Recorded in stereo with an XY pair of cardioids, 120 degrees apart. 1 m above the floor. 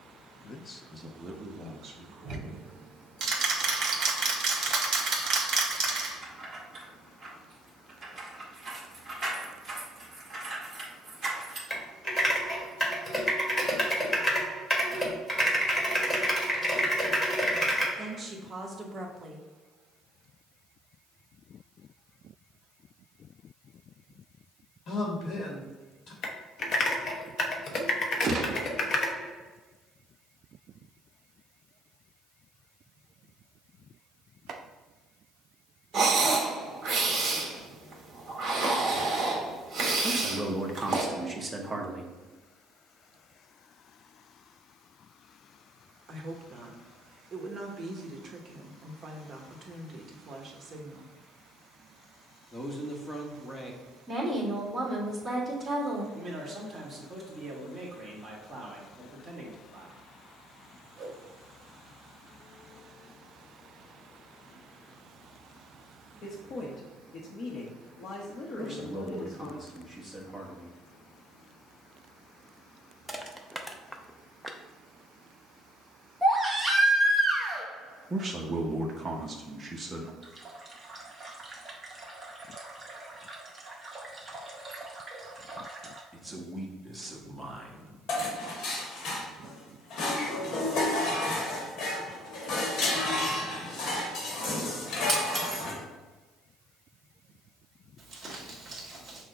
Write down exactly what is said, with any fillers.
This is a LibriVox recording. Then she paused abruptly. Tom Penn. Hello, Lord Constable, she said heartily. I hope not. It would not be easy to trick him and find an opportunity to flash a signal. Those in the front rank. Many an old woman was glad to tell them. Women are sometimes supposed to be able to make rain by plowing or pretending to plow. His point, its meaning, lies literally in Lord Constable, she said heartily. Of course I will, Lord Constable, she said. It's a weakness of mine.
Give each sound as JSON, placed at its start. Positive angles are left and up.
{"t": 0.4, "sound": "a man speaking", "azimuth_deg": 55, "distance_m": 0.6}
{"t": 2.2, "sound": "ticking", "azimuth_deg": -50, "distance_m": 1.4}
{"t": 6.2, "sound": "keys jangling", "azimuth_deg": -25, "distance_m": 1.5}
{"t": 11.7, "sound": "typing on a keyboard", "azimuth_deg": 10, "distance_m": 1.3}
{"t": 18.0, "sound": "a woman speaking", "azimuth_deg": -20, "distance_m": 1.1}
{"t": 24.9, "sound": "a man speaking", "azimuth_deg": 55, "distance_m": 1.1}
{"t": 26.2, "sound": "typing on a keyboard", "azimuth_deg": 50, "distance_m": 0.7}
{"t": 28.2, "sound": "a gunshot", "azimuth_deg": -45, "distance_m": 0.8}
{"t": 34.5, "sound": "chopping", "azimuth_deg": -45, "distance_m": 0.6}
{"t": 35.9, "sound": "breathing", "azimuth_deg": -45, "distance_m": 1.6}
{"t": 40.0, "sound": "a man speaking", "azimuth_deg": -15, "distance_m": 0.8}
{"t": 46.1, "sound": "a woman speaking", "azimuth_deg": -35, "distance_m": 1.0}
{"t": 52.5, "sound": "a man speaking", "azimuth_deg": 20, "distance_m": 1.0}
{"t": 54.1, "sound": "a woman speaking", "azimuth_deg": -25, "distance_m": 1.8}
{"t": 56.1, "sound": "a man speaking", "azimuth_deg": -25, "distance_m": 1.6}
{"t": 61.0, "sound": "a whoosh", "azimuth_deg": -30, "distance_m": 2.0}
{"t": 66.2, "sound": "a man speaking", "azimuth_deg": 55, "distance_m": 0.8}
{"t": 68.6, "sound": "a man speaking", "azimuth_deg": 0, "distance_m": 1.0}
{"t": 73.1, "sound": "crushing", "azimuth_deg": 0, "distance_m": 0.6}
{"t": 76.2, "sound": "a baby crying", "azimuth_deg": -5, "distance_m": 0.9}
{"t": 78.1, "sound": "a man speaking", "azimuth_deg": -20, "distance_m": 0.7}
{"t": 80.2, "sound": "a running tap", "azimuth_deg": -20, "distance_m": 1.1}
{"t": 86.1, "sound": "a man speaking", "azimuth_deg": 0, "distance_m": 1.2}
{"t": 88.1, "sound": "dishes clattering", "azimuth_deg": 65, "distance_m": 1.2}
{"t": 95.1, "sound": "breaking glass", "azimuth_deg": 0, "distance_m": 1.7}
{"t": 98.0, "sound": "crumpling", "azimuth_deg": -30, "distance_m": 1.8}